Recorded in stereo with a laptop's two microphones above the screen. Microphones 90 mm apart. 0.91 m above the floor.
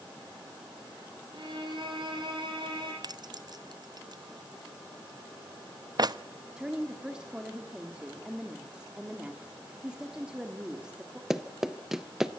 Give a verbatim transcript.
Turning the first corner he came to, and the next, and the next, he stepped into a muse. The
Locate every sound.
1.3 s a violin: 60° right (ahead or behind), 7 m
3.0 s keys jangling: 50° right (ahead or behind), 0.8 m
6.6 s a woman speaking: 10° right (ahead or behind), 1.7 m
11.3 s running footsteps: 5° right (ahead or behind), 0.9 m